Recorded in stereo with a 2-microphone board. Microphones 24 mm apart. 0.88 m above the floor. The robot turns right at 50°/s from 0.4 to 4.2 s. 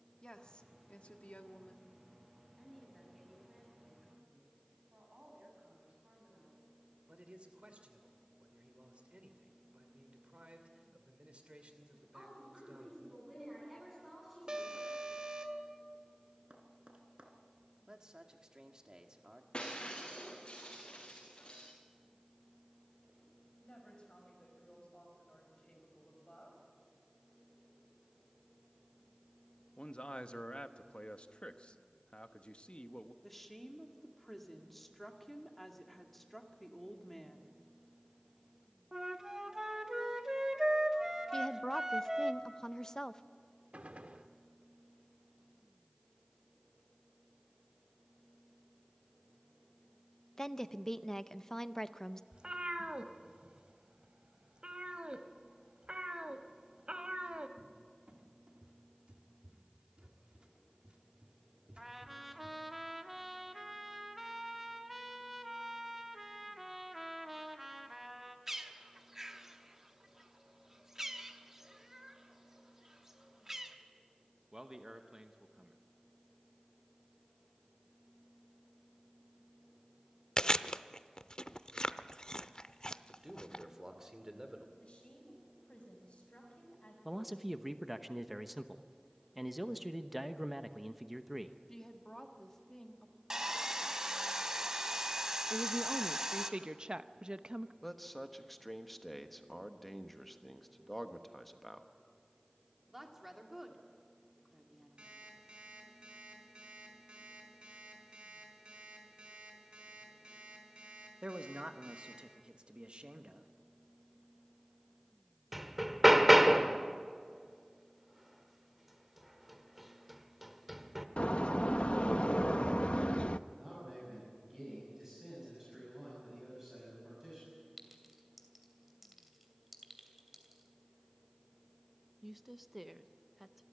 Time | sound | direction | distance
0.2 | a woman speaking | 45° left | 1.5 m
2.6 | a woman speaking | 165° left | 7 m
7.1 | a man speaking | 65° right (ahead or behind) | 2.5 m
11.9 | a woman speaking | 15° right (ahead or behind) | 8.5 m
14.5 | an alarm | 45° right (ahead or behind) | 1.7 m
16.5 | tapping | 60° right (ahead or behind) | 2.5 m
17.9 | a man speaking | 35° right (ahead or behind) | 1.6 m
19.5 | breaking glass | 50° left (ahead or behind) | 4 m
23.6 | a woman speaking | 40° left (ahead or behind) | 6 m
29.8 | a man speaking | 55° left (ahead or behind) | 0.9 m
33.2 | a woman speaking | 5° left (ahead or behind) | 2.0 m
38.9 | a flute | 25° right (ahead or behind) | 1.2 m
41.3 | a woman speaking | 25° left (ahead or behind) | 0.6 m
43.7 | a gunshot | 85° right | 1.1 m
50.4 | a woman speaking | 20° left (ahead or behind) | 0.6 m
52.3 | a cat meowing | 55° right (ahead or behind) | 1.1 m
57.6 | a cupboard door | 55° right (ahead or behind) | 2.5 m
61.8 | a trumpet | 10° right (ahead or behind) | 1.2 m
68.5 | a bird | 20° right (ahead or behind) | 1.2 m
74.5 | a man speaking | 30° right (ahead or behind) | 1.0 m
80.4 | chewing | 35° left (ahead or behind) | 0.6 m
83.1 | a man speaking | 25° right (ahead or behind) | 2.5 m
84.8 | a woman speaking | 65° left (ahead or behind) | 4.5 m
87.0 | a man speaking | centre (ahead or behind) | 0.9 m
91.7 | a woman speaking | 25° left (ahead or behind) | 1.7 m
93.3 | sawing | 30° right (ahead or behind) | 1.2 m
95.5 | a woman speaking | 45° right (ahead or behind) | 0.7 m
97.8 | a man speaking | 10° left (ahead or behind) | 1.2 m
102.9 | a woman speaking | 5° right (ahead or behind) | 2.5 m
105.0 | an alarm clock | 55° right (ahead or behind) | 4 m
111.2 | a man speaking | 50° right (ahead or behind) | 1.2 m
115.5 | hammering | 10° right (ahead or behind) | 1.0 m
121.2 | a door slam | 55° left (ahead or behind) | 0.6 m
123.5 | a man speaking | 20° right (ahead or behind) | 7 m
127.8 | a clink | centre (ahead or behind) | 2.5 m
132.2 | a woman speaking | 10° right (ahead or behind) | 0.7 m